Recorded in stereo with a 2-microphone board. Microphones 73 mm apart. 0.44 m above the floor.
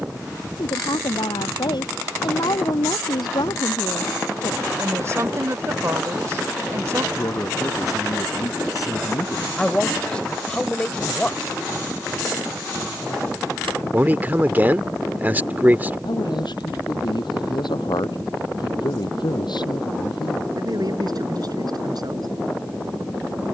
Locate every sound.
0.6 s a woman speaking: 85° left
4.8 s a woman speaking: 40° right (ahead or behind)
7.2 s a man speaking: 50° left (ahead or behind)
9.6 s a man speaking: 15° left (ahead or behind)
13.9 s a man speaking: 25° right (ahead or behind)
16.1 s a man speaking: 80° left
20.6 s a man speaking: 65° right (ahead or behind)